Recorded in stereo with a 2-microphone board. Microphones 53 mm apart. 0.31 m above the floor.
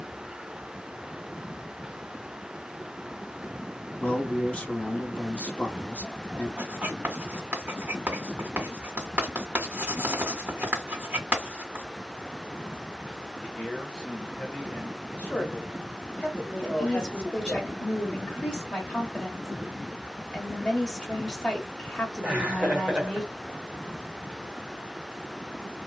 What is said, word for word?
Well, we are surrounded by spies. The air seems heavy and terrible. Perfectly, because with which I could move increased my confidence, and the many strange sights captivated my imagination.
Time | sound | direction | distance
4.0 | a man speaking | 25° left (ahead or behind) | 0.9 m
6.6 | writing | 30° right (ahead or behind) | 1.5 m
13.4 | a man speaking | 15° left (ahead or behind) | 1.1 m
15.1 | a man speaking | 30° left (ahead or behind) | 1.4 m
16.6 | a woman speaking | 15° left (ahead or behind) | 1.4 m
22.2 | laughter | 25° right (ahead or behind) | 1.6 m